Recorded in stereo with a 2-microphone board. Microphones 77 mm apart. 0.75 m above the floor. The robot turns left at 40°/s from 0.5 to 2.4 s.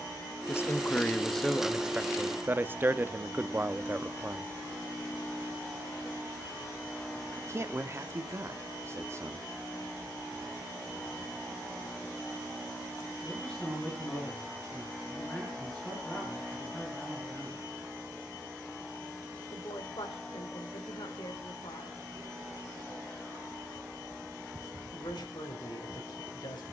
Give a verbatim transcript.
This inquiry was so unexpected that I stared at him a good while without replying. "I can't wear half you've got," said some. Maybe someone would come over and rent and swap rooms for the entire battle around us. The boy flushed a little, but did not dare to reply. The Rochefort event is a key, does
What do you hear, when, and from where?
0.5 s a man speaking: 40° left, 1.0 m; by 4.5 s 35° right, 1.0 m
7.4 s a man speaking: 35° right (ahead or behind), 1.1 m
13.2 s a man speaking: 15° left (ahead or behind), 9.5 m
19.5 s a woman speaking: 80° left, 2 m
24.9 s a man speaking: 75° left (ahead or behind), 4 m